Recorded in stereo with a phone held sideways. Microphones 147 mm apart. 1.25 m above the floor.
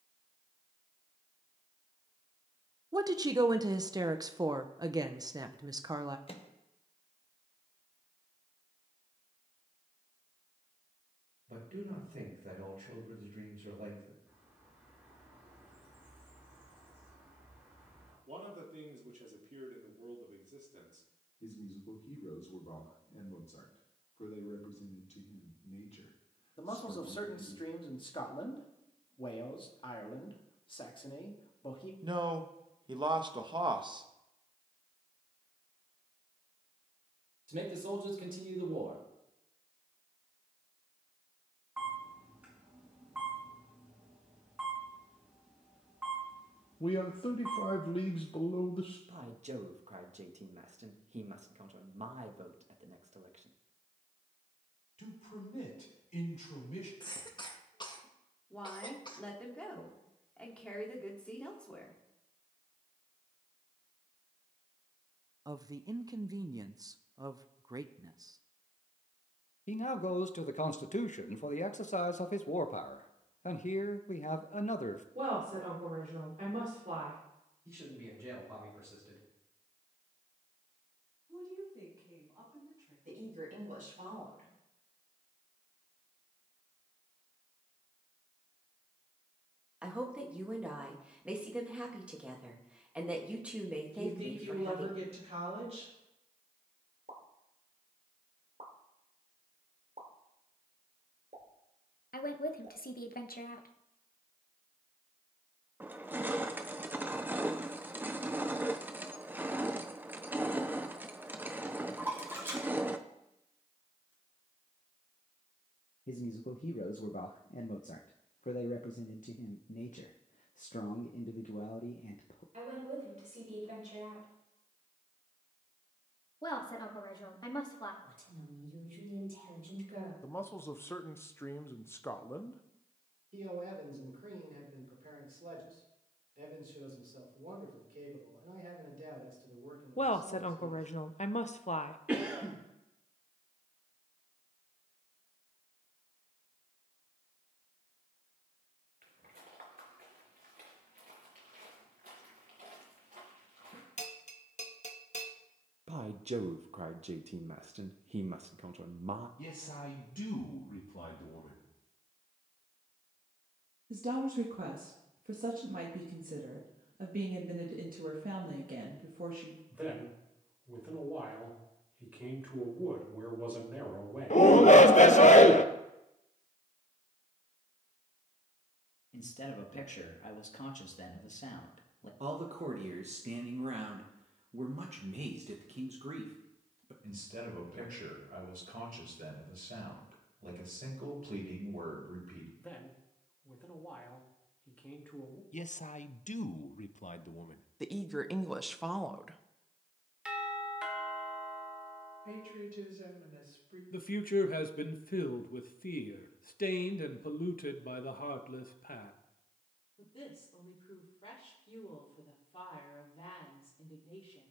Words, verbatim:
What did she go into hysterics for? Again, snapped Miss Carlyle. But do not think that all children's dreams are like this. One of the things which has appeared in the world of existence, his musical heroes were Bach and Mozart, for they represented to him nature. The muscles of certain streams in Scotland, Wales, Ireland, Saxony, Bohemia. No, he lost a horse. To make the soldiers continue the war. We are thirty-five leagues below the... By Jove, cried J T Maston. He must encounter my vote at the next election. To permit intromission. Why? Let them go, and carry the good seed elsewhere. Of the inconvenience of greatness. He now goes to the Constitution for the exercise of his war power. And here we have another... Well, said Uncle Reginald, I must fly. He shouldn't be in jail, Bobby persisted. Who do you think came up in the train? The eager English followed. I hope that you and I may see them happy together, and that you two may thank me for having... You think you'll ever get to college? I went with him to see the adventure out. His musical heroes were Bach and Mozart, for they represented to him nature, strong individuality, and... I went with him to see the adventure out. Well, said Uncle Reginald, I must fly. What an unusually intelligent girl. The muscles of certain streams in Scotland. T O Evans and Crean have been preparing sledges. Evans shows himself wonderfully capable, and I haven't a doubt as to the working... Well, said Uncle Reginald, I must fly. By Jove, cried J T Maston, he must encounter my... Yes, I do, replied the woman. His daughter's request, for such it might be considered, of being admitted into her family again before she... Then, within a while, he came to a wood where was a narrow way. Who is this way? Instead of a picture, I was conscious then of a sound. Like all the courtiers standing round were much amazed at the king's grief. But instead of a picture, I was conscious then of a sound, like a single pleading word repeated. Then, within a while, he came to a... Yes, I do, replied the woman. The eager English followed. Patriotism and esprit... The future has been filled with fear, stained and polluted by the heartless past. But this only proved fresh fuel for the fire of Van's indignation.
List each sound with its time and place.
2.9 s a woman speaking: 25° right (ahead or behind), 0.7 m
6.3 s a microwave: 40° left (ahead or behind), 1.1 m
11.5 s a man speaking: 70° right (ahead or behind), 5 m
14.3 s a bird: 15° right (ahead or behind), 7.5 m
18.3 s a man speaking: 55° right (ahead or behind), 2 m
21.4 s a man speaking: 50° left (ahead or behind), 3 m
26.6 s a man speaking: 35° left (ahead or behind), 1.8 m
32.0 s a man speaking: 30° right (ahead or behind), 1.0 m
37.5 s a man speaking: 70° right (ahead or behind), 3.5 m
41.8 s a camera shutter: 10° right (ahead or behind), 6 m
46.8 s a man speaking: 40° left (ahead or behind), 0.9 m
49.1 s a man speaking: 50° right (ahead or behind), 1.3 m
55.0 s a man speaking: 55° left (ahead or behind), 4 m
57.0 s a cough: 30° left (ahead or behind), 1.8 m
58.5 s a woman speaking: 10° left (ahead or behind), 2.5 m
65.5 s a woman speaking: 25° right (ahead or behind), 0.5 m
69.7 s a man speaking: 55° left (ahead or behind), 0.8 m
75.2 s a woman speaking: 60° right (ahead or behind), 3.5 m
77.7 s a man speaking: 20° right (ahead or behind), 6 m
81.3 s a woman speaking: 25° right (ahead or behind), 7 m
83.0 s a woman speaking: 65° right (ahead or behind), 7 m
89.8 s a woman speaking: 10° right (ahead or behind), 2 m
93.9 s a woman speaking: 45° right (ahead or behind), 6 m
97.1 s a pop: 65° right (ahead or behind), 2 m
102.1 s a woman speaking: 85° left, 0.9 m
105.8 s crushing: 15° right (ahead or behind), 0.7 m
112.0 s a splash: 15° right (ahead or behind), 3 m
116.1 s a man speaking: 60° left (ahead or behind), 0.7 m
122.5 s a woman speaking: 55° right (ahead or behind), 4.5 m
126.4 s a woman speaking: 30° left (ahead or behind), 2.5 m
128.0 s a woman speaking: 75° right (ahead or behind), 5.5 m
130.2 s a man speaking: 15° left (ahead or behind), 0.8 m
133.3 s a man speaking: 75° right (ahead or behind), 4.5 m
140.0 s a woman speaking: 50° left (ahead or behind), 0.7 m
142.1 s a cough: 10° right (ahead or behind), 3.5 m
149.0 s footsteps: 75° right (ahead or behind), 5 m; by 153.9 s 60° right (ahead or behind), 7.5 m
154.0 s a bell: 55° left (ahead or behind), 1.1 m
155.9 s a man speaking: 50° right (ahead or behind), 0.6 m
159.4 s a man speaking: 75° left (ahead or behind), 1.7 m
163.9 s a woman speaking: 70° right (ahead or behind), 1.5 m
169.7 s a man speaking: 10° right (ahead or behind), 4.5 m
174.3 s a shout: 55° left (ahead or behind), 1.0 m
179.1 s a man speaking: 55° left (ahead or behind), 1.9 m
182.2 s a man speaking: 50° right (ahead or behind), 1.4 m
187.0 s a man speaking: 75° right (ahead or behind), 5 m
192.6 s a man speaking: 10° left (ahead or behind), 2 m
195.5 s a man speaking: 55° left (ahead or behind), 0.5 m
197.8 s a woman speaking: centre (ahead or behind), 0.7 m
200.2 s a doorbell: 5° right (ahead or behind), 2 m
202.2 s a woman speaking: 75° right (ahead or behind), 5 m
203.9 s a man speaking: 75° left (ahead or behind), 0.9 m
210.0 s a woman speaking: 40° left (ahead or behind), 2.5 m